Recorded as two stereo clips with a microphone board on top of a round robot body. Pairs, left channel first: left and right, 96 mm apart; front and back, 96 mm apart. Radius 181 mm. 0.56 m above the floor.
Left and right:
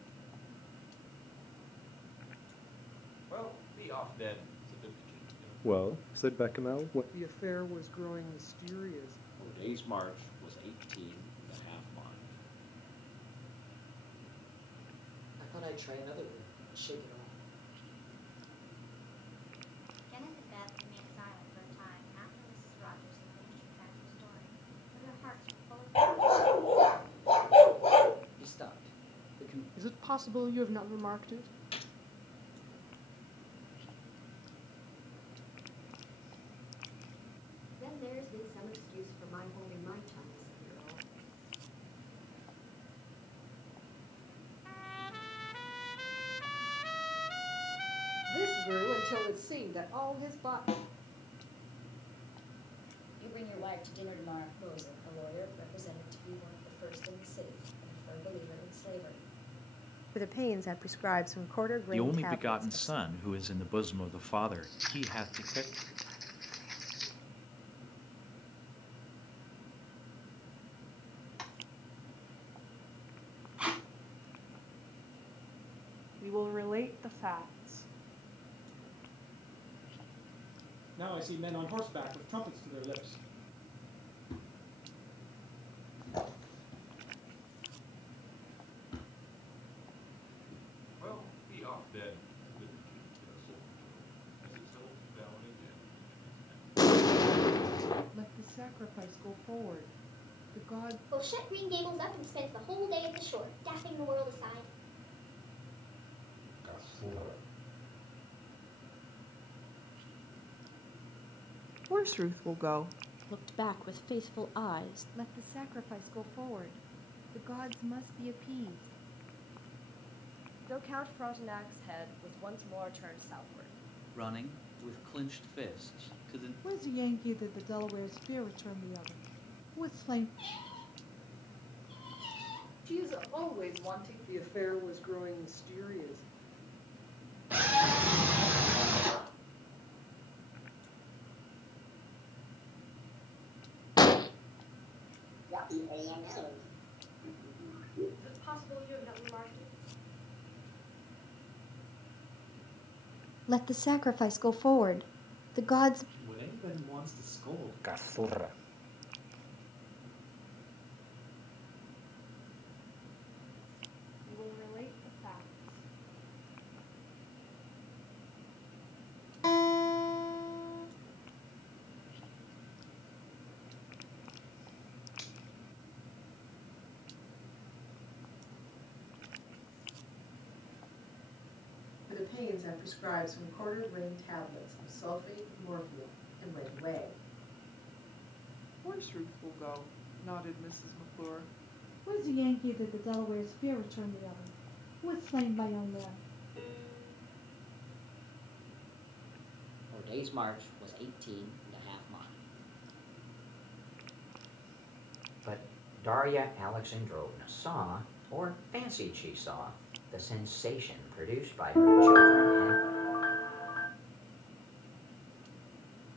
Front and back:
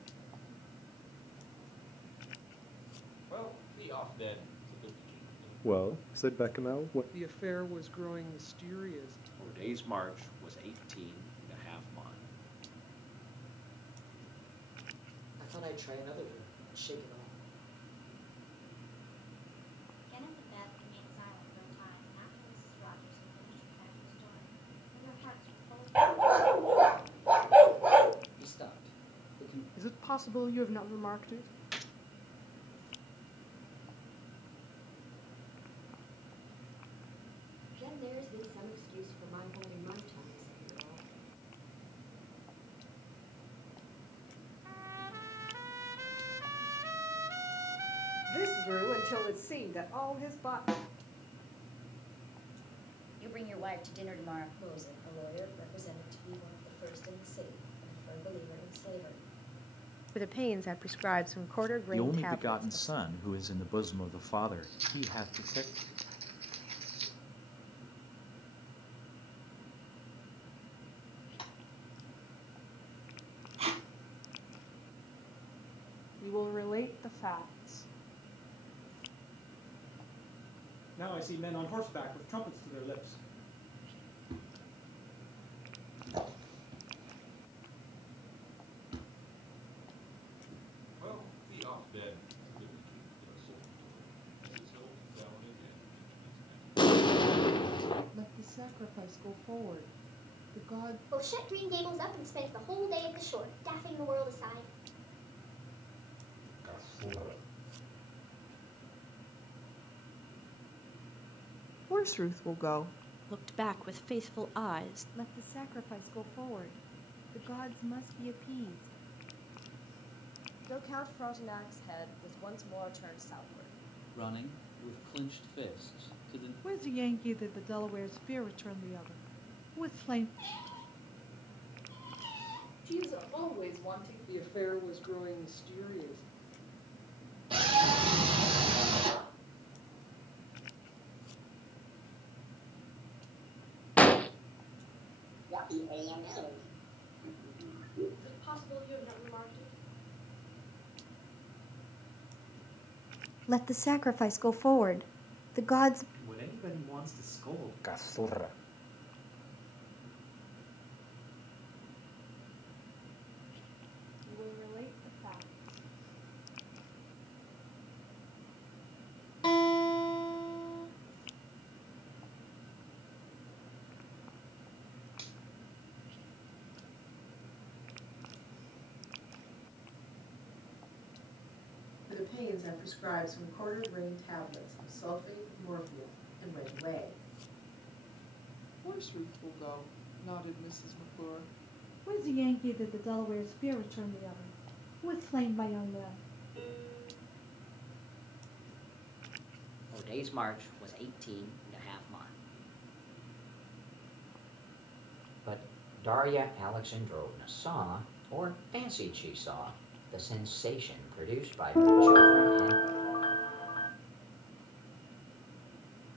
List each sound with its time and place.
3.3 s a man speaking: 40° left, 3.5 m; by 5.5 s 20° right, 3 m
5.6 s a man speaking: 40° left, 0.7 m
7.1 s a woman speaking: 90° left, 1.1 m
9.4 s a man speaking: 95° left, 1.9 m
15.4 s a man speaking: 130° right, 3 m
20.1 s a woman speaking: 10° left, 4 m
25.9 s a dog barking: 105° left, 2.0 m
28.4 s a man speaking: 15° left, 2 m
29.8 s a woman speaking: 50° right, 0.9 m
31.7 s a gunshot: 90° left, 1.0 m
37.8 s a woman speaking: 160° left, 3.5 m
44.6 s a trumpet: straight behind, 1.0 m
48.3 s a woman speaking: 65° right, 2 m
50.7 s a snare drum: 90° left, 0.6 m
53.2 s a woman speaking: 95° left, 2 m
54.6 s a woman speaking: 40° left, 4 m
60.1 s a woman speaking: 65° left, 0.6 m
61.9 s a man speaking: 10° left, 0.8 m
64.6 s scissors: straight behind, 0.8 m
71.4 s tapping: straight ahead, 2.5 m
73.6 s tape being pulled: 170° right, 1.1 m
76.2 s a woman speaking: 35° right, 1.2 m
81.0 s a man speaking: 55° right, 1.6 m
84.3 s a thud: 140° left, 1.9 m
91.0 s a man speaking: 160° left, 3.5 m
96.8 s an explosion: 40° left, 0.9 m
98.1 s a woman speaking: 165° right, 1.1 m
101.1 s a woman speaking: 125° right, 3 m
106.6 s a man speaking: 125° right, 3.5 m
111.9 s a woman speaking: 40° right, 0.7 m
113.3 s a woman speaking: 90° left, 0.8 m
115.1 s a woman speaking: 40° right, 1.1 m
120.7 s a woman speaking: 20° right, 1.5 m
124.2 s a man speaking: 5° left, 1.5 m
126.6 s a woman speaking: 75° left, 1.1 m
130.4 s a squeak: 60° left, 3 m
132.8 s a woman speaking: 5° left, 3.5 m
134.3 s a woman speaking: 30° left, 2.5 m
137.5 s a scream: 160° right, 1.8 m
144.0 s an explosion: 70° left, 1.2 m
145.5 s laughter: 145° right, 2.5 m
148.2 s a woman speaking: 20° left, 4 m
153.5 s a woman speaking: 55° left, 0.8 m
156.1 s a man speaking: 115° right, 2.0 m
157.8 s a man speaking: 35° right, 0.8 m
164.3 s a woman speaking: 155° left, 1.4 m
169.4 s a guitar: 35° left, 2.5 m
175.2 s a finger snap: straight behind, 3 m
182.1 s a woman speaking: 45° left, 4.5 m
188.8 s a woman speaking: 20° left, 1.3 m
192.1 s a woman speaking: 55° left, 1.6 m
196.6 s a piano: 170° left, 1.7 m
199.9 s a man speaking: 80° right, 1.9 m
205.5 s a man speaking: 155° right, 3 m
211.8 s a piano: 35° left, 1.0 m